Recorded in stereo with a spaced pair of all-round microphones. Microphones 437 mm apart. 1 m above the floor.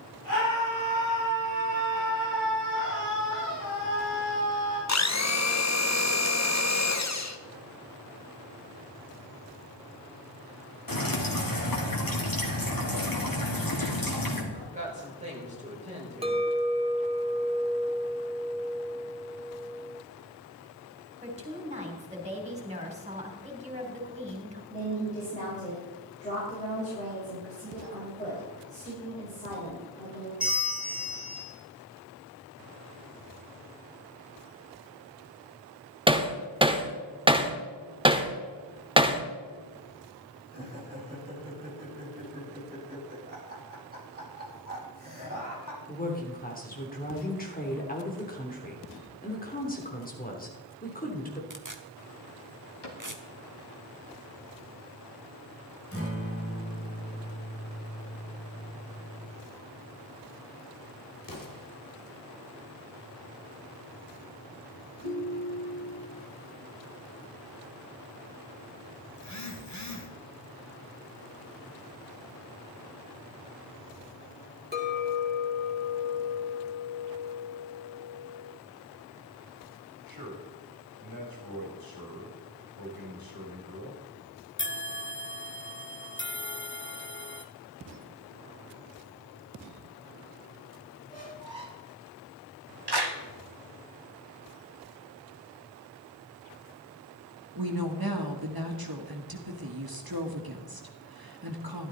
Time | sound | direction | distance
0.2 | a scream | 45° left (ahead or behind) | 5 m
4.9 | a blender | 40° left (ahead or behind) | 0.8 m
10.9 | dripping | 50° left (ahead or behind) | 2.5 m
14.5 | a woman speaking | 15° right (ahead or behind) | 5.5 m
16.2 | a clink | 15° right (ahead or behind) | 1.1 m
21.2 | a woman speaking | 15° right (ahead or behind) | 3.5 m
24.7 | a woman speaking | 15° left (ahead or behind) | 5 m
30.4 | a bell | 20° right (ahead or behind) | 6 m
36.1 | hammering | 10° right (ahead or behind) | 1.1 m
40.5 | laughter | 20° right (ahead or behind) | 7 m
45.9 | a woman speaking | 20° left (ahead or behind) | 3 m
51.5 | tearing paper | 45° right (ahead or behind) | 1.2 m
52.8 | a cupboard door | 65° left (ahead or behind) | 2.5 m
55.9 | a guitar | 30° left (ahead or behind) | 3 m
61.2 | an explosion | 50° left (ahead or behind) | 2 m
65.0 | a ringtone | 70° left (ahead or behind) | 3 m
69.2 | a phone buzzing | 40° left (ahead or behind) | 2.0 m
74.7 | a clink | 20° right (ahead or behind) | 2 m
80.1 | a man speaking | 50° right (ahead or behind) | 3 m
84.6 | a bell | 25° left (ahead or behind) | 0.9 m
91.1 | a squeak | 85° right | 1.9 m
92.9 | a clap | 60° right (ahead or behind) | 1.5 m
97.5 | a woman speaking | 55° right (ahead or behind) | 1.6 m